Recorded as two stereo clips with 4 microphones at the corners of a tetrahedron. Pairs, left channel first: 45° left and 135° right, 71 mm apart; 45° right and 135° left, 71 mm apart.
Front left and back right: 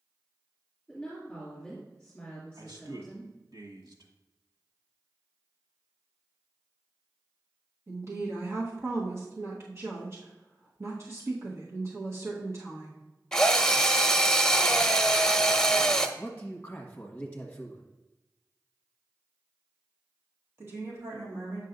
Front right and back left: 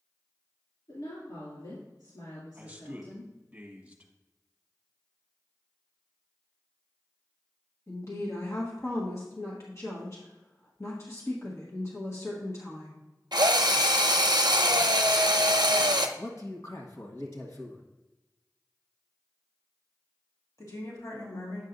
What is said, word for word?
"Not all of it," smiled I missus stood, Simpson. Indeed, I have promised not to judge, not to speak of it until a certain time. What do you cry for, little fool? The junior partner murmured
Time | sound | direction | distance
0.9 | a woman speaking | 30° right | 2.5 m
2.5 | a man speaking | 155° right | 1.4 m
7.9 | a woman speaking | 90° right | 1.3 m
13.3 | a drill | 125° left | 0.5 m
16.2 | a man speaking | 25° right | 1.4 m
20.6 | a woman speaking | 80° right | 2 m